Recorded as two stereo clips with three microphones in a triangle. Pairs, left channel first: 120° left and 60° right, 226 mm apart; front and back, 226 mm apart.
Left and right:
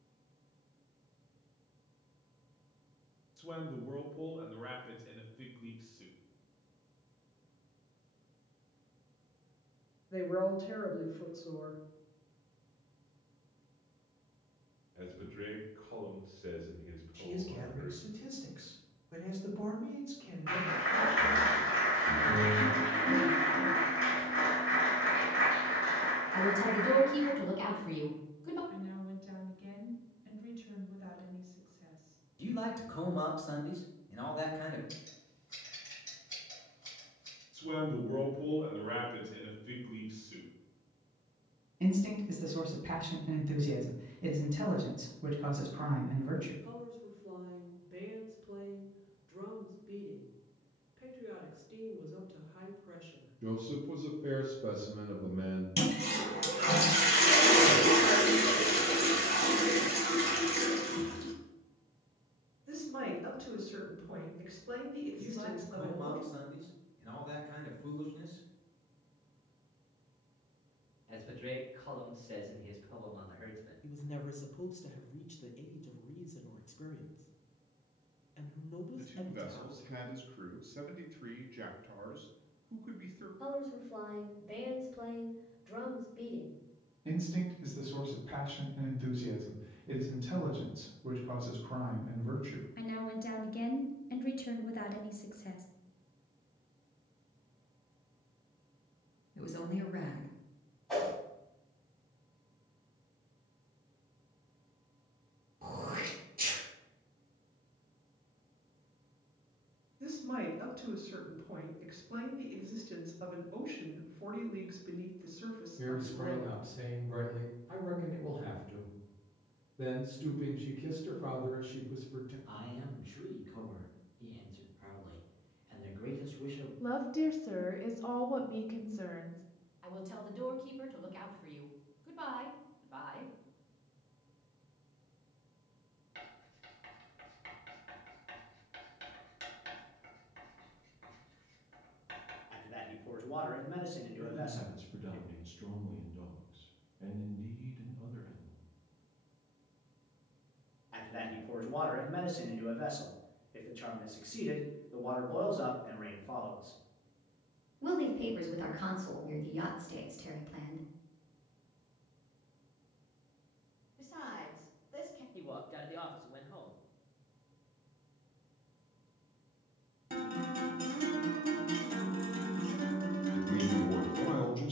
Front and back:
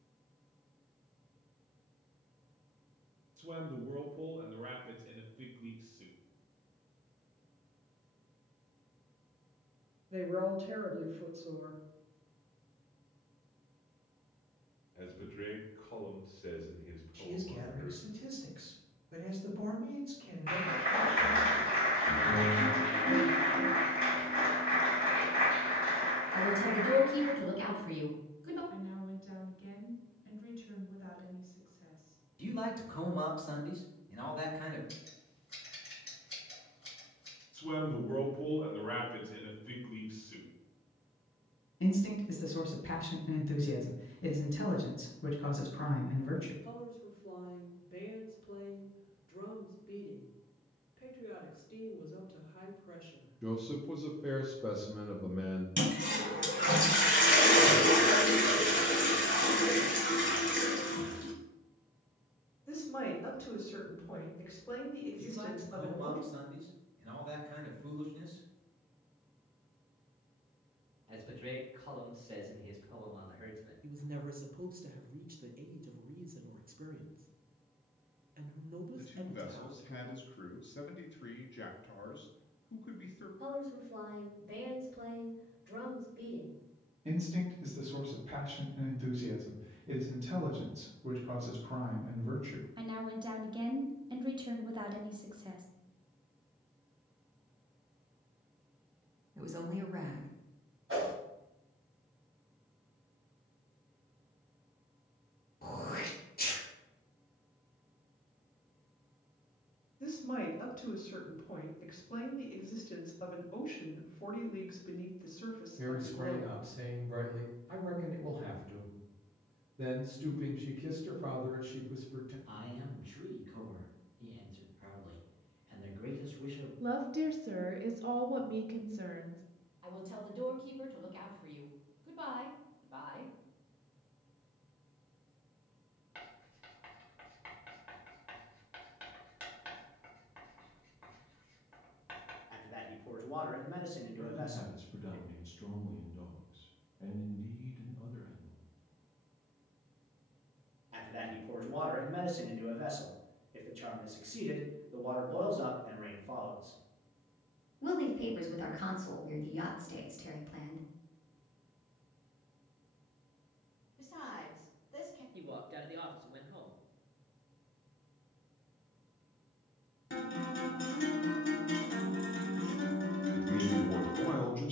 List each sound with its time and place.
3.4 s a man speaking: 150° right, 0.6 m
10.1 s a woman speaking: 175° left, 0.8 m
14.9 s a man speaking: 45° right, 1.6 m
17.1 s a man speaking: 135° right, 2 m
20.5 s a clap: 50° right, 1.7 m
26.3 s a woman speaking: 170° right, 1.9 m
28.7 s a woman speaking: 20° right, 1.5 m
32.4 s a man speaking: 45° left, 1.0 m
34.9 s scissors: 170° right, 2 m
37.5 s a man speaking: 80° right, 2 m
41.8 s a man speaking: 5° right, 1.2 m
46.6 s a woman speaking: 45° right, 1.5 m
53.4 s a man speaking: 90° right, 0.6 m
55.8 s a toilet flushing: 160° left, 1.1 m
62.7 s a woman speaking: 80° right, 1.7 m
65.2 s a man speaking: 135° right, 2 m
71.1 s a man speaking: 115° right, 1.9 m
73.8 s a woman speaking: 160° left, 0.7 m
79.0 s a man speaking: 20° right, 0.7 m
83.4 s a woman speaking: 145° right, 2 m
87.0 s a man speaking: 120° right, 1.2 m
92.8 s a woman speaking: 120° left, 0.6 m
99.3 s a woman speaking: 110° left, 0.8 m
100.9 s a whoosh: 150° right, 2 m
105.6 s throat clearing: 25° right, 1.2 m
110.0 s a woman speaking: 35° right, 1.2 m
115.8 s a man speaking: 135° right, 2.0 m
122.5 s a man speaking: 130° right, 2 m
126.8 s a woman speaking: 165° right, 0.6 m
129.8 s a woman speaking: 145° right, 1.1 m
136.2 s writing: 95° right, 1.5 m
142.5 s a man speaking: 70° left, 0.9 m
144.2 s a man speaking: 65° right, 0.9 m
150.9 s a man speaking: 165° right, 1.1 m
157.8 s a woman speaking: 25° right, 1.3 m
164.0 s a woman speaking: 45° left, 1.3 m
165.3 s a man speaking: 165° right, 0.7 m
170.1 s a guitar: 10° right, 0.9 m
173.3 s a man speaking: 75° left, 0.7 m